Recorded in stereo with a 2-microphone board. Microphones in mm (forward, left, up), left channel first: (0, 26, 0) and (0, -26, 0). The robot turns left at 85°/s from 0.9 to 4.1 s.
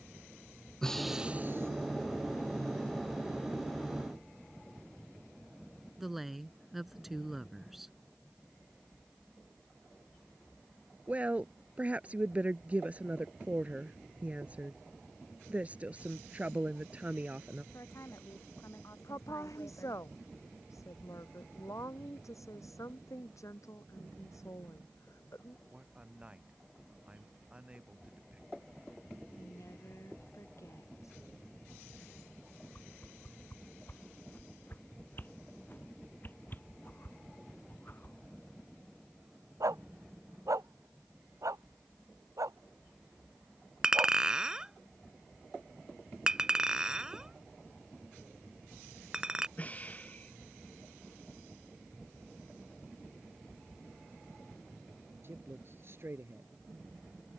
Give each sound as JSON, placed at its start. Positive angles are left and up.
{"t": 0.8, "sound": "breathing", "azimuth_deg": 10}
{"t": 6.0, "sound": "a woman speaking", "side_deg": -5}
{"t": 11.1, "sound": "a woman speaking", "side_deg": -25}
{"t": 17.7, "sound": "a woman speaking", "side_deg": 65}
{"t": 19.0, "sound": "a woman speaking", "side_deg": 75}
{"t": 25.7, "sound": "a man speaking", "side_deg": -20}
{"t": 29.4, "sound": "a woman speaking", "side_deg": 70}
{"t": 32.8, "sound": "a whoosh", "side_deg": 40}
{"t": 39.6, "sound": "a dog barking", "side_deg": -85}
{"t": 43.8, "sound": "a clink", "side_deg": -15}
{"t": 49.6, "sound": "breathing", "side_deg": 30}
{"t": 55.2, "sound": "a man speaking", "side_deg": -50}